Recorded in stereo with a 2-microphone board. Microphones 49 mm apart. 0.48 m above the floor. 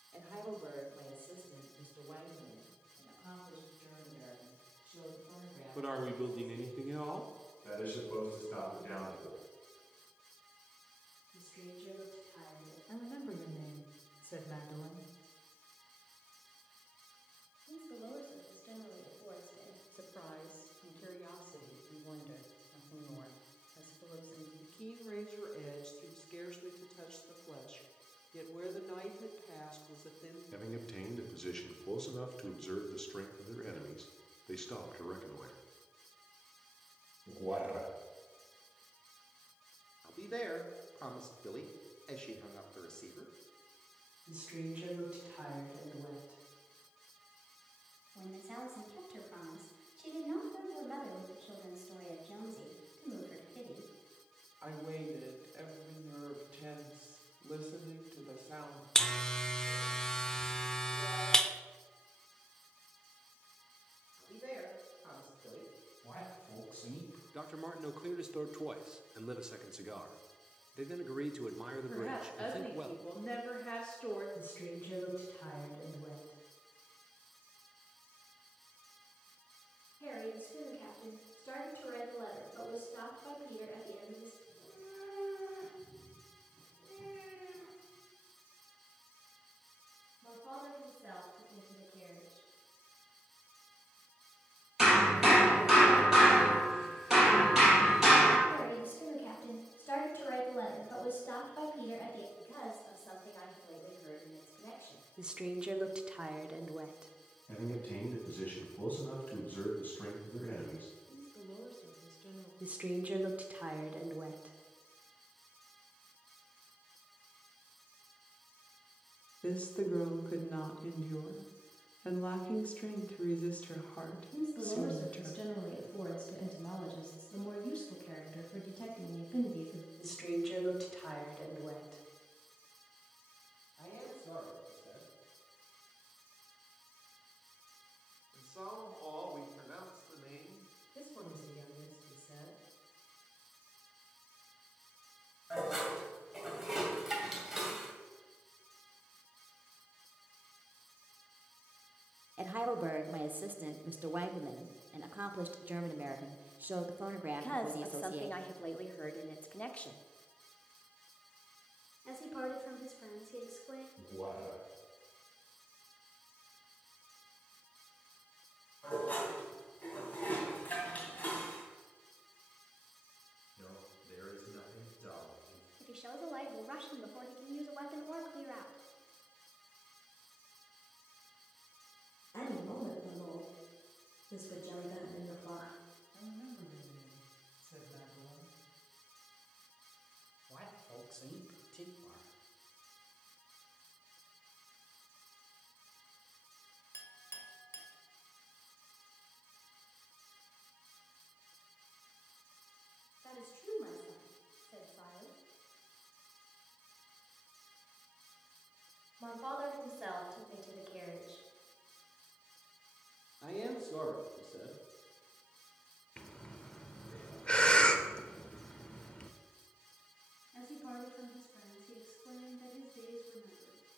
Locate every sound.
0.1 s a woman speaking: 45° right (ahead or behind), 1.5 m; by 6.8 s 25° right (ahead or behind), 5.5 m
5.8 s a man speaking: 5° right (ahead or behind), 0.8 m
7.6 s a man speaking: 35° left (ahead or behind), 4 m
11.3 s a woman speaking: 15° right (ahead or behind), 4 m
12.9 s a woman speaking: 40° left (ahead or behind), 1.3 m
17.7 s a woman speaking: 40° left (ahead or behind), 2 m
19.9 s a woman speaking: 30° left (ahead or behind), 1.7 m
24.6 s a woman speaking: 15° left (ahead or behind), 1.3 m
30.5 s a man speaking: 10° left (ahead or behind), 1.0 m
37.3 s a man speaking: 25° right (ahead or behind), 1.4 m
40.0 s a man speaking: 15° left (ahead or behind), 1.1 m
44.3 s a woman speaking: 20° right (ahead or behind), 3.5 m
48.1 s a woman speaking: 5° right (ahead or behind), 3 m
54.6 s a woman speaking: 25° right (ahead or behind), 1.3 m
59.0 s a buzzer: 15° left (ahead or behind), 0.5 m
64.2 s a man speaking: 25° right (ahead or behind), 5 m
66.0 s a man speaking: 30° left (ahead or behind), 4 m
67.3 s a man speaking: 15° right (ahead or behind), 0.8 m
71.9 s a woman speaking: 20° left (ahead or behind), 1.1 m
74.3 s a woman speaking: 40° left (ahead or behind), 4 m
80.0 s a woman speaking: 45° left (ahead or behind), 4 m
84.4 s a cat meowing: 20° right (ahead or behind), 4 m
90.2 s a woman speaking: centre (ahead or behind), 5 m
94.8 s hammering: 10° right (ahead or behind), 5 m
98.5 s a woman speaking: 45° left (ahead or behind), 3.5 m
102.3 s a woman speaking: 60° left (ahead or behind), 1.9 m
105.2 s a woman speaking: 20° right (ahead or behind), 0.7 m
107.5 s a man speaking: 40° left (ahead or behind), 4.5 m
111.1 s a woman speaking: 10° left (ahead or behind), 1.7 m
112.6 s a woman speaking: 30° right (ahead or behind), 0.9 m
119.4 s a woman speaking: 30° left (ahead or behind), 1.1 m
124.3 s a woman speaking: 25° left (ahead or behind), 2.5 m
130.0 s a woman speaking: 5° left (ahead or behind), 2.5 m
133.8 s a man speaking: 55° left (ahead or behind), 3 m
138.3 s a man speaking: 15° right (ahead or behind), 1.7 m
140.9 s a woman speaking: 35° left (ahead or behind), 2.5 m
145.5 s dishes clattering: 10° right (ahead or behind), 1.7 m
152.4 s a woman speaking: 40° right (ahead or behind), 0.9 m
157.3 s a woman speaking: 30° left (ahead or behind), 0.8 m
162.1 s a woman speaking: 5° left (ahead or behind), 1.2 m
164.0 s a man speaking: 35° right (ahead or behind), 4 m
168.8 s dishes clattering: 30° left (ahead or behind), 2.5 m
173.6 s a man speaking: 30° left (ahead or behind), 3.5 m
175.8 s a woman speaking: 15° right (ahead or behind), 1.3 m
182.3 s a woman speaking: 55° left (ahead or behind), 2.5 m
186.1 s a woman speaking: 45° right (ahead or behind), 2.5 m
190.5 s a man speaking: 10° left (ahead or behind), 2.0 m
196.9 s a clink: 60° left (ahead or behind), 1.3 m
203.2 s a woman speaking: 60° left (ahead or behind), 2 m
209.2 s a woman speaking: 15° right (ahead or behind), 2.5 m
213.4 s a man speaking: 5° left (ahead or behind), 1.2 m
216.2 s breathing: 20° left (ahead or behind), 0.7 m
220.5 s a woman speaking: 20° left (ahead or behind), 3.5 m